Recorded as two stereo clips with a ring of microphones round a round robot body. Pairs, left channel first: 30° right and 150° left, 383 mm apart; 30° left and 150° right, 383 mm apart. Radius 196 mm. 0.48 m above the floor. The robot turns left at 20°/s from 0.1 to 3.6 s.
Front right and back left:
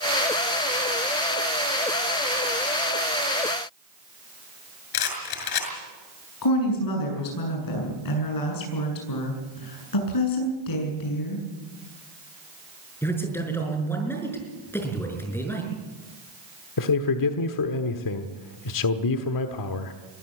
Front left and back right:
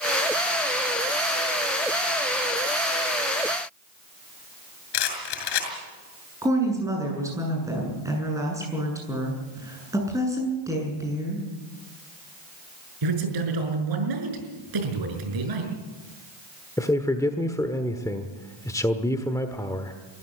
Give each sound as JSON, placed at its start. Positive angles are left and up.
{"t": 4.9, "sound": "a rattle", "azimuth_deg": 5, "distance_m": 6.0}
{"t": 6.4, "sound": "a woman speaking", "azimuth_deg": -70, "distance_m": 7.5}
{"t": 13.0, "sound": "a man speaking", "azimuth_deg": -115, "distance_m": 6.0}
{"t": 16.8, "sound": "a man speaking", "azimuth_deg": -50, "distance_m": 1.3}